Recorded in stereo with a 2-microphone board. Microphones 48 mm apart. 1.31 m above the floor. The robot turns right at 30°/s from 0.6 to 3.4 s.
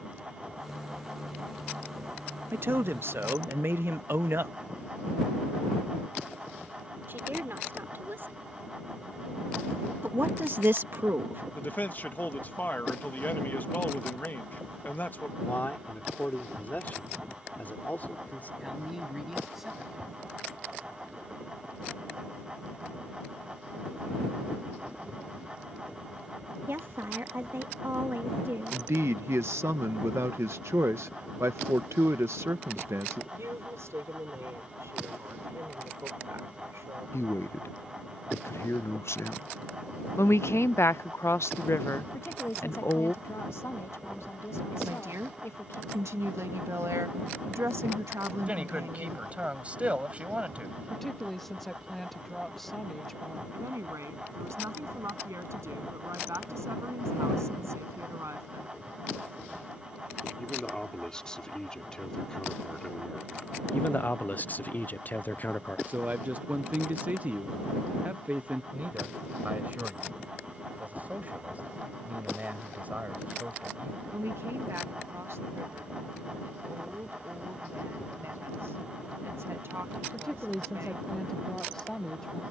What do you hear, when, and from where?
2.5 s a man speaking: 50° right (ahead or behind); by 4.6 s 55° right (ahead or behind)
7.1 s a woman speaking: 50° right (ahead or behind)
10.0 s a woman speaking: 50° right (ahead or behind)
11.5 s a man speaking: 40° left (ahead or behind)
15.4 s a man speaking: 40° left (ahead or behind)
18.6 s a man speaking: 5° right (ahead or behind)
26.7 s a woman speaking: 60° right (ahead or behind)
28.7 s a man speaking: 65° right (ahead or behind)
33.3 s a woman speaking: 80° right
37.1 s a man speaking: 65° left (ahead or behind)
40.2 s a woman speaking: 65° left (ahead or behind)
42.1 s a woman speaking: 70° left (ahead or behind)
44.8 s a woman speaking: 80° right
48.5 s a man speaking: 30° right (ahead or behind)
50.9 s a woman speaking: 5° left (ahead or behind)
53.5 s a woman speaking: 85° right
60.4 s a man speaking: 15° left (ahead or behind)
63.7 s a man speaking: 40° left (ahead or behind)
65.9 s a man speaking: 35° right (ahead or behind)
68.7 s a man speaking: 35° right (ahead or behind)
74.1 s a woman speaking: 60° right (ahead or behind)
80.1 s a woman speaking: 15° left (ahead or behind)